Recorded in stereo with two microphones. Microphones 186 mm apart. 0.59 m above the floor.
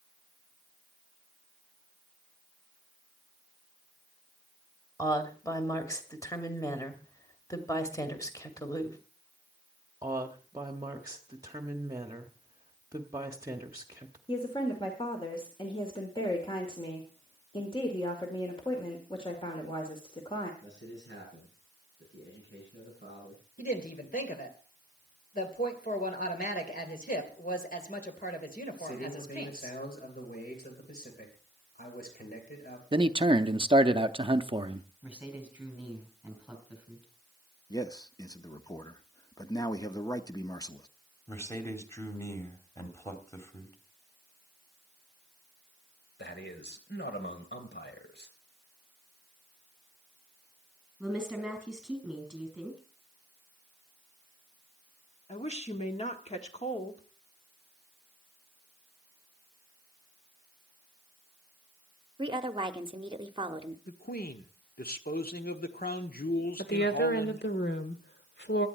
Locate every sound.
5.0 s a woman speaking: 15° left (ahead or behind), 2 m
10.0 s a woman speaking: 20° right (ahead or behind), 1.3 m
14.3 s a woman speaking: 30° left (ahead or behind), 1.9 m
20.6 s a man speaking: 80° left, 7 m
23.6 s a woman speaking: 50° left (ahead or behind), 2.5 m
28.8 s a man speaking: 50° left (ahead or behind), 3 m
32.9 s a man speaking: 30° right (ahead or behind), 0.7 m
35.0 s a man speaking: 10° right (ahead or behind), 4.5 m
37.7 s a man speaking: 20° left (ahead or behind), 0.8 m
41.3 s a man speaking: 15° left (ahead or behind), 2.5 m
46.2 s a man speaking: 70° left (ahead or behind), 2.5 m
51.0 s a woman speaking: 5° right (ahead or behind), 4 m
55.3 s a woman speaking: 35° left (ahead or behind), 1.5 m
62.2 s a woman speaking: 25° right (ahead or behind), 1.0 m
63.9 s a man speaking: 55° left (ahead or behind), 1.1 m
66.6 s a woman speaking: 70° left (ahead or behind), 1.6 m